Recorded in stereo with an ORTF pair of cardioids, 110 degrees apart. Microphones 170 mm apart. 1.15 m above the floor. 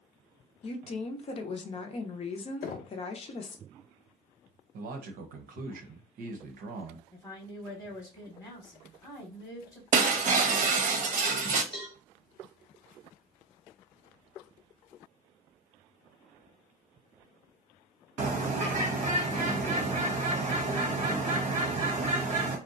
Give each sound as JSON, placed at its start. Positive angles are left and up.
{"t": 0.6, "sound": "a woman speaking", "azimuth_deg": 35, "distance_m": 0.6}
{"t": 2.6, "sound": "knocking", "azimuth_deg": 55, "distance_m": 0.6}
{"t": 4.7, "sound": "a man speaking", "azimuth_deg": -60, "distance_m": 0.8}
{"t": 7.1, "sound": "a woman speaking", "azimuth_deg": 15, "distance_m": 1.0}
{"t": 9.9, "sound": "breaking glass", "azimuth_deg": -55, "distance_m": 0.8}
{"t": 11.7, "sound": "a cowbell", "azimuth_deg": 0, "distance_m": 1.1}
{"t": 18.2, "sound": "a bird", "azimuth_deg": -45, "distance_m": 0.8}